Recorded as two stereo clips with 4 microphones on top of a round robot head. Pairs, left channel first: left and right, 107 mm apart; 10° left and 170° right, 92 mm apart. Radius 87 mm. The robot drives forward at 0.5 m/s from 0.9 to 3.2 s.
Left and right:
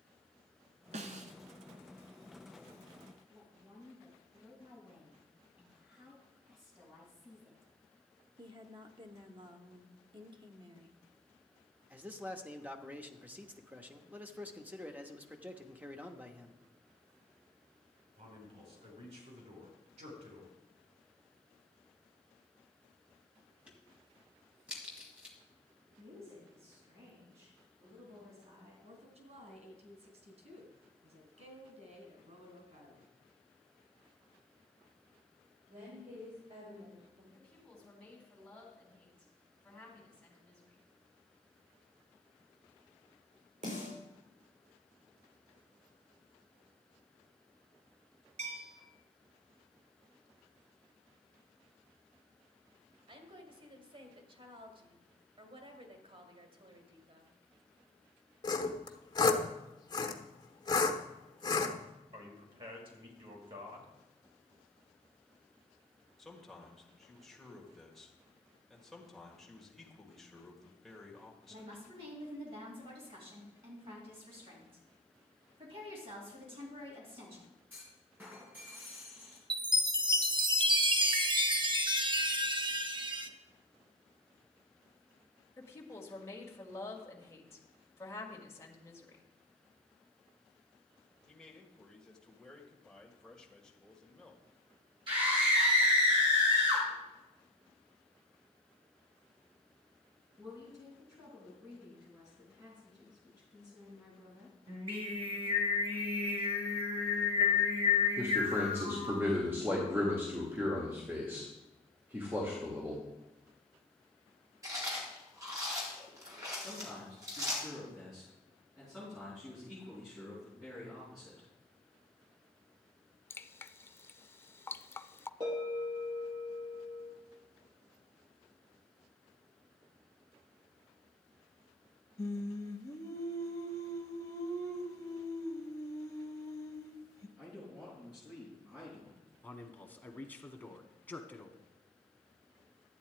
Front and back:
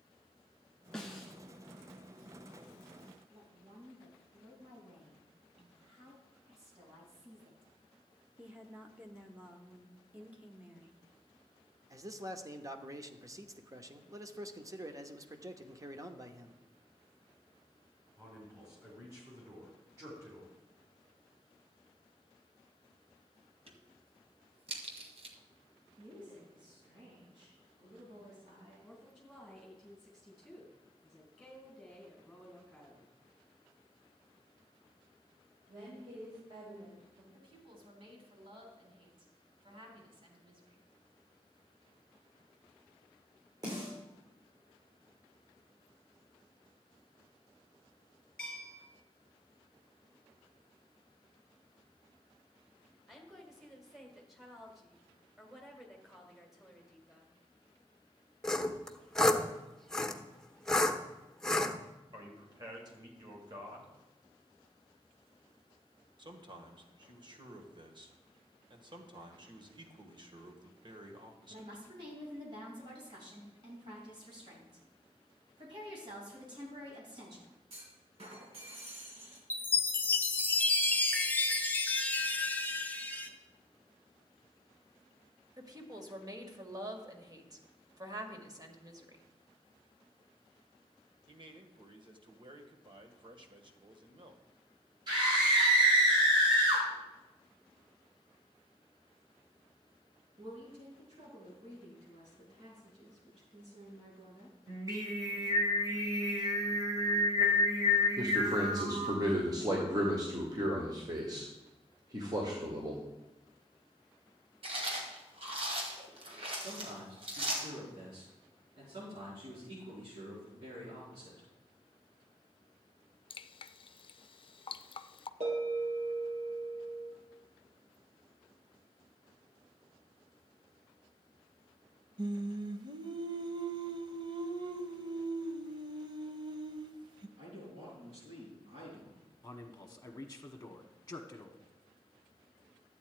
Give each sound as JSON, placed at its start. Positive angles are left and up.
{"t": 0.9, "sound": "a snare drum", "azimuth_deg": -75, "distance_m": 1.0}
{"t": 3.3, "sound": "a woman speaking", "azimuth_deg": -165, "distance_m": 4.0}
{"t": 8.4, "sound": "a woman speaking", "azimuth_deg": -100, "distance_m": 1.2}
{"t": 11.9, "sound": "a man speaking", "azimuth_deg": -155, "distance_m": 0.9}
{"t": 18.2, "sound": "a man speaking", "azimuth_deg": -105, "distance_m": 4.5}
{"t": 23.7, "sound": "a crack", "azimuth_deg": -170, "distance_m": 1.6}
{"t": 26.0, "sound": "a woman speaking", "azimuth_deg": -125, "distance_m": 3.0}
{"t": 28.8, "sound": "a woman speaking", "azimuth_deg": -80, "distance_m": 3.0}
{"t": 35.7, "sound": "a woman speaking", "azimuth_deg": -120, "distance_m": 2.5}
{"t": 37.3, "sound": "a woman speaking", "azimuth_deg": 170, "distance_m": 4.0}
{"t": 43.6, "sound": "a snare drum", "azimuth_deg": -105, "distance_m": 6.5}
{"t": 48.4, "sound": "a bell", "azimuth_deg": -75, "distance_m": 2.5}
{"t": 53.1, "sound": "a woman speaking", "azimuth_deg": -80, "distance_m": 1.9}
{"t": 58.4, "sound": "sawing", "azimuth_deg": 95, "distance_m": 1.2}
{"t": 62.1, "sound": "a man speaking", "azimuth_deg": -130, "distance_m": 2.5}
{"t": 66.2, "sound": "a man speaking", "azimuth_deg": 180, "distance_m": 1.8}
{"t": 71.5, "sound": "a woman speaking", "azimuth_deg": -130, "distance_m": 3.5}
{"t": 77.7, "sound": "a clunk", "azimuth_deg": -165, "distance_m": 3.0}
{"t": 79.5, "sound": "a chime", "azimuth_deg": -55, "distance_m": 0.8}
{"t": 85.6, "sound": "a woman speaking", "azimuth_deg": 155, "distance_m": 1.9}
{"t": 91.3, "sound": "a man speaking", "azimuth_deg": 175, "distance_m": 1.6}
{"t": 95.1, "sound": "a scream", "azimuth_deg": -130, "distance_m": 1.9}
{"t": 100.4, "sound": "a woman speaking", "azimuth_deg": -155, "distance_m": 6.0}
{"t": 104.7, "sound": "singing", "azimuth_deg": -120, "distance_m": 1.8}
{"t": 108.2, "sound": "a man speaking", "azimuth_deg": -150, "distance_m": 1.9}
{"t": 114.6, "sound": "chewing", "azimuth_deg": -150, "distance_m": 2.5}
{"t": 116.6, "sound": "a man speaking", "azimuth_deg": -175, "distance_m": 5.5}
{"t": 123.3, "sound": "dripping", "azimuth_deg": 25, "distance_m": 0.5}
{"t": 125.4, "sound": "a bell", "azimuth_deg": -145, "distance_m": 5.5}
{"t": 132.2, "sound": "singing", "azimuth_deg": 155, "distance_m": 0.8}
{"t": 137.4, "sound": "a man speaking", "azimuth_deg": -165, "distance_m": 5.5}
{"t": 139.4, "sound": "a man speaking", "azimuth_deg": 35, "distance_m": 1.3}